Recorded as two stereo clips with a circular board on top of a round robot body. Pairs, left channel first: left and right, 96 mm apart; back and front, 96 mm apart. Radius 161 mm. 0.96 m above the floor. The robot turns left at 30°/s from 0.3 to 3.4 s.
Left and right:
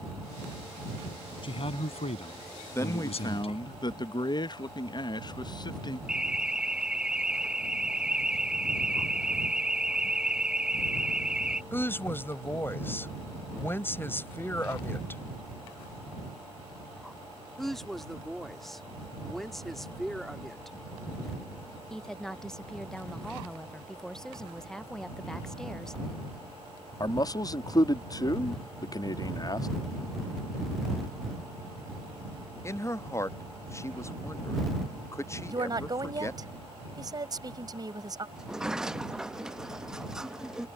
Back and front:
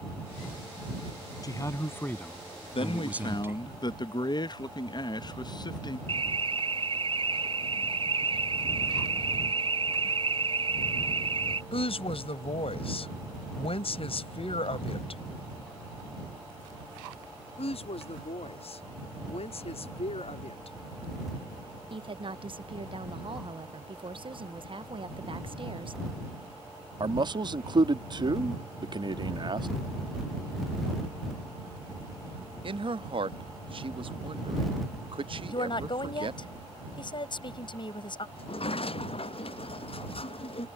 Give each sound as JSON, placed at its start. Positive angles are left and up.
{"t": 1.4, "sound": "a man speaking", "azimuth_deg": 125}
{"t": 2.8, "sound": "a man speaking", "azimuth_deg": 155}
{"t": 6.1, "sound": "an alarm", "azimuth_deg": -10}
{"t": 11.7, "sound": "a woman speaking", "azimuth_deg": 160}
{"t": 17.6, "sound": "a woman speaking", "azimuth_deg": 175}
{"t": 21.9, "sound": "a woman speaking", "azimuth_deg": 5}
{"t": 27.0, "sound": "a man speaking", "azimuth_deg": 40}
{"t": 32.6, "sound": "a man speaking", "azimuth_deg": 30}
{"t": 35.5, "sound": "a woman speaking", "azimuth_deg": -140}
{"t": 38.4, "sound": "a sliding door", "azimuth_deg": -175}